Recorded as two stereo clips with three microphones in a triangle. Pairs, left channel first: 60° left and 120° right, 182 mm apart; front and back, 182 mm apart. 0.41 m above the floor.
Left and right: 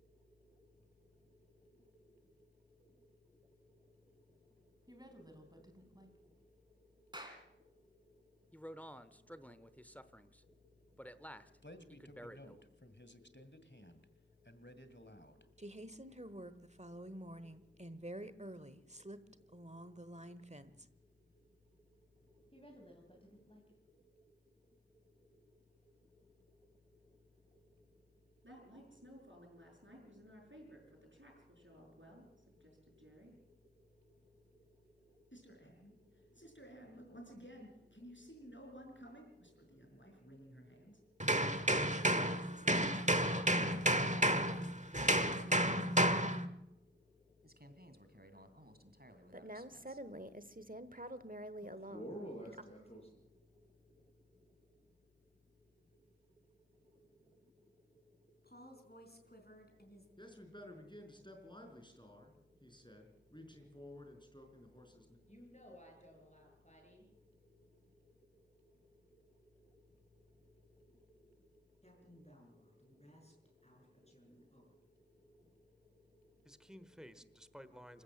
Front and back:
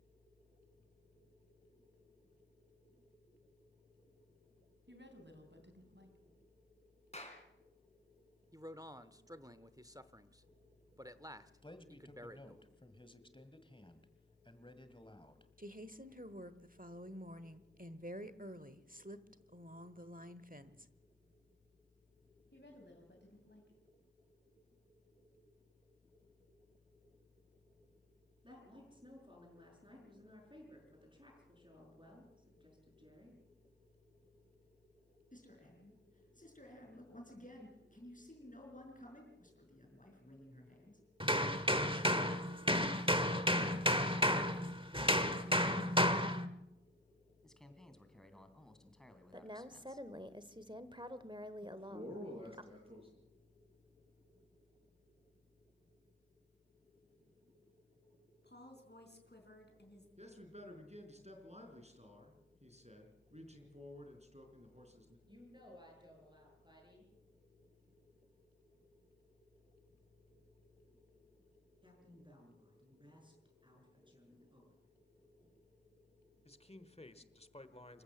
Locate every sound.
4.9 s a woman speaking: 170° left, 4 m
7.1 s a clap: 55° right, 3.5 m
8.5 s a man speaking: 130° left, 0.8 m
11.6 s a man speaking: 65° left, 1.9 m
15.6 s a woman speaking: 160° right, 1.2 m
22.5 s a woman speaking: straight ahead, 3 m
28.4 s a woman speaking: 120° right, 6 m
35.3 s a man speaking: 45° left, 5 m
41.2 s hammering: 135° right, 1.2 m
47.4 s a man speaking: 85° right, 2.5 m
49.3 s a woman speaking: 125° right, 1.1 m
51.6 s a man speaking: 120° left, 9 m
58.4 s a woman speaking: 25° left, 4 m
60.2 s a man speaking: 125° left, 4.5 m
65.3 s a woman speaking: 115° left, 7.5 m
71.8 s a man speaking: 115° left, 7 m
76.5 s a man speaking: 35° right, 1.3 m